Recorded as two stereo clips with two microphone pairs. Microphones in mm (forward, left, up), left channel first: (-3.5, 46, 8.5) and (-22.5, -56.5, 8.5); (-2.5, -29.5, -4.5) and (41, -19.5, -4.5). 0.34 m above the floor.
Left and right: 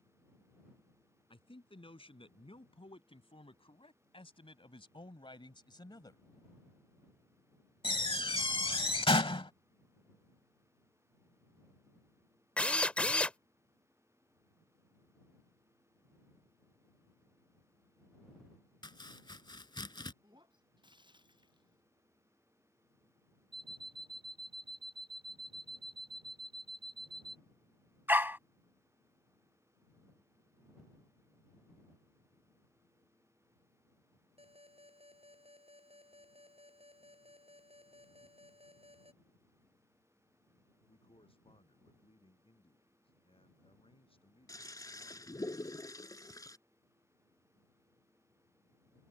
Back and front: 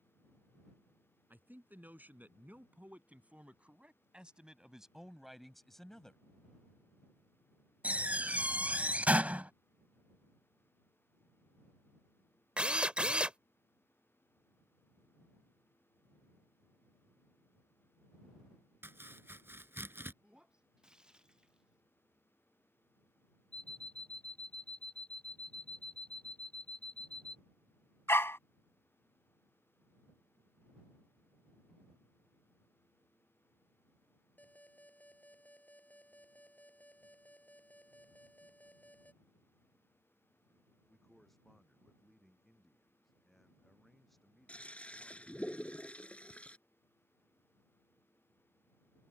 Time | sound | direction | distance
1.3 | a man speaking | 55° left | ?
7.8 | a door slam | 60° left | ?
12.6 | a drill | 15° left | ?
18.8 | chopping | 35° left | ?
20.2 | breaking glass | 60° right | ?
23.5 | an alarm clock | 105° right | ?
28.1 | a dog barking | 170° right | ?
34.4 | an alarm | 115° right | ?
40.9 | a man speaking | 105° left | ?
44.5 | a toilet flushing | 135° left | ?